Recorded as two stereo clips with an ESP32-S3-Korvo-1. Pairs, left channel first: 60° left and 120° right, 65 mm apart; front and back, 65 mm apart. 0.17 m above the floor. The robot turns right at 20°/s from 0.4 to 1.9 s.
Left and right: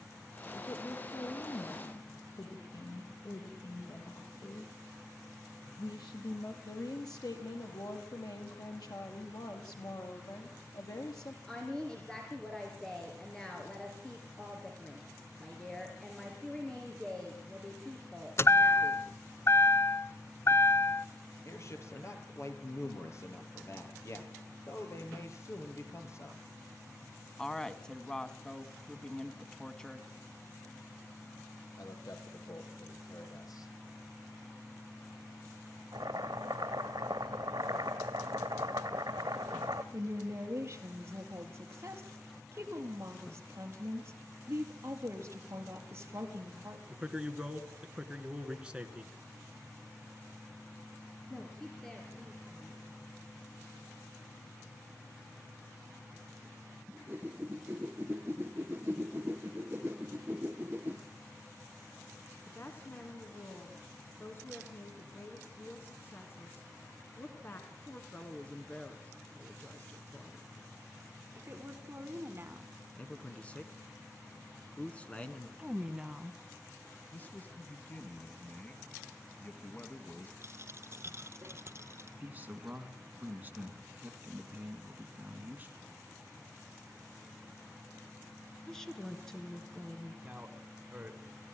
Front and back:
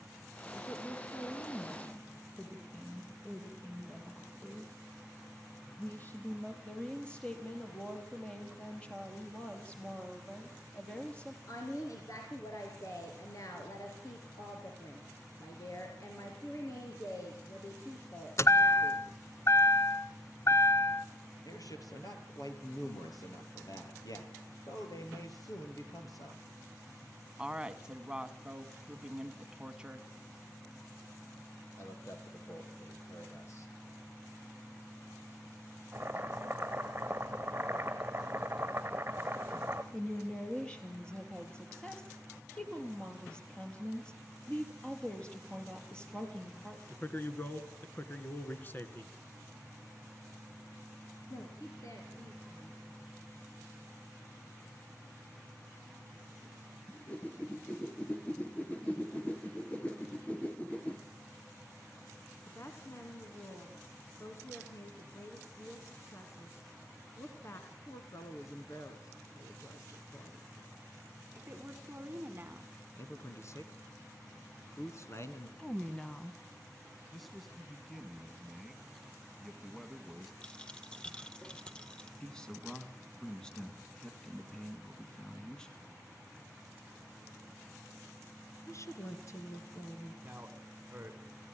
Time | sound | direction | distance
0.5 | a woman speaking | 35° left | 5.5 m
6.6 | a woman speaking | 75° left | 4.5 m
11.5 | a woman speaking | 20° right | 3 m
18.4 | a chime | 25° left | 0.6 m
21.4 | a man speaking | 20° left | 4 m
27.4 | a woman speaking | 125° left | 1.2 m
31.8 | a man speaking | 40° left | 5 m
35.9 | boiling | 120° right | 1.8 m
39.9 | a woman speaking | 75° right | 3.5 m
46.9 | a man speaking | 50° right | 2 m
51.3 | a woman speaking | 20° right | 4 m
56.9 | a whoosh | 65° right | 1.0 m
62.5 | a woman speaking | 20° left | 1.9 m
67.7 | a woman speaking | 5° right | 2.5 m
71.3 | a woman speaking | 140° right | 1.5 m
73.0 | a man speaking | 5° right | 1.8 m
75.6 | a woman speaking | 60° right | 1.0 m
77.1 | a man speaking | 90° left | 1.4 m
80.4 | a dropped coin | 75° right | 1.5 m
82.2 | a man speaking | 70° right | 2 m
88.7 | a woman speaking | 20° right | 2.5 m
90.2 | a man speaking | 160° right | 1.6 m